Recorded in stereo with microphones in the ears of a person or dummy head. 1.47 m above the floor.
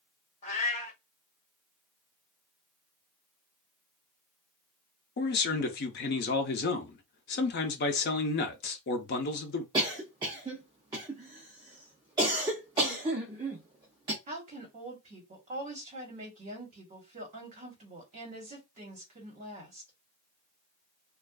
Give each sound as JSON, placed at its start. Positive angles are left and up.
{"t": 0.4, "sound": "a cat meowing", "side_deg": 40, "distance_m": 1.5}
{"t": 5.2, "sound": "a man speaking", "side_deg": 50, "distance_m": 0.6}
{"t": 9.7, "sound": "a cough", "side_deg": -25, "distance_m": 0.6}
{"t": 14.3, "sound": "a woman speaking", "side_deg": -35, "distance_m": 1.2}